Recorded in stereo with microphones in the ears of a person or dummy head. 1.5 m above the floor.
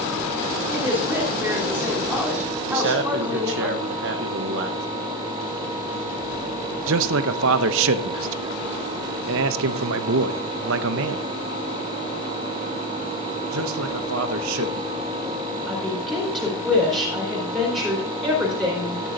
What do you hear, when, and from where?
0.7 s a man speaking: 5° right (ahead or behind), 3 m
2.7 s a man speaking: 65° right (ahead or behind), 1.0 m
6.9 s a man speaking: 70° right (ahead or behind), 0.7 m
13.5 s a man speaking: 70° right (ahead or behind), 1.0 m
15.7 s a woman speaking: 5° right (ahead or behind), 4 m